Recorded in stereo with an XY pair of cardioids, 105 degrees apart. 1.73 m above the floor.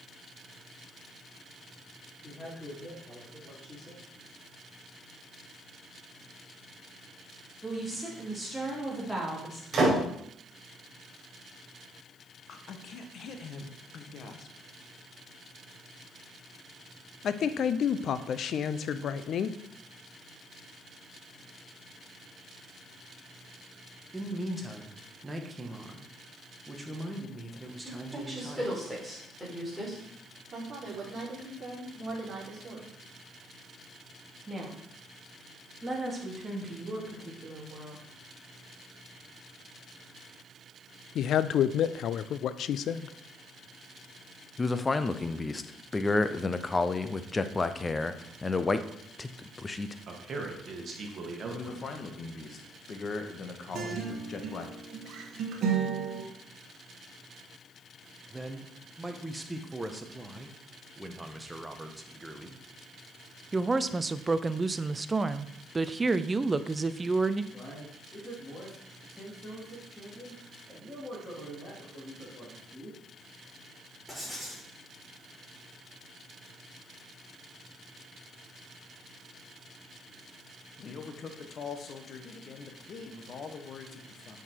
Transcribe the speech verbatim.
You happy with it? What she said? Will you sit in the stern or the bows? I can't hit him, I guess. I think I do, Papa, she answered, brightening. In the meantime, night came on, which reminded me that it was time to retire. Infectious fiddlesticks, said Eustace. My father would neither confirm nor deny the story. Now, let us return to your particular world. He had to admit, however, what she said. He was a fine-looking beast, bigger than a collie with jet-black hair and a white-tipped bushy tail. A parrot is equally elegant. A fine-looking beast, bigger than a collie with jet-black. Then, might we speak for a supply? Went on Mister Roberts eagerly. Your horse must have broken loose in the storm, but here you look as if you were... Why, is it more? Ten stone, six children? And no more trouble than that before we put one to you. He overtook the tall soldier and began to plead with all the words he could find.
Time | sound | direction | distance
2.2 | a man speaking | 15° left | 4 m
7.6 | a woman speaking | straight ahead | 4.5 m
9.7 | a door slam | 50° right | 5 m
12.5 | a woman speaking | 65° left | 1.4 m
17.2 | a woman speaking | 60° left | 0.7 m
24.1 | a man speaking | 10° right | 1.8 m
27.9 | a woman speaking | 5° right | 4.5 m
30.5 | a woman speaking | 40° right | 5 m
34.5 | a woman speaking | 20° right | 3 m
41.1 | a man speaking | 65° left | 0.5 m
44.6 | a man speaking | 25° left | 0.8 m
50.1 | a man speaking | 50° right | 2 m
51.5 | a man speaking | 45° left | 1.5 m
53.7 | a guitar | 65° right | 1.7 m
58.3 | a man speaking | 10° right | 1.3 m
63.5 | a woman speaking | 20° right | 0.6 m
67.5 | a man speaking | 10° left | 4 m
74.1 | writing | 10° left | 5 m
80.8 | a man speaking | 50° left | 1.4 m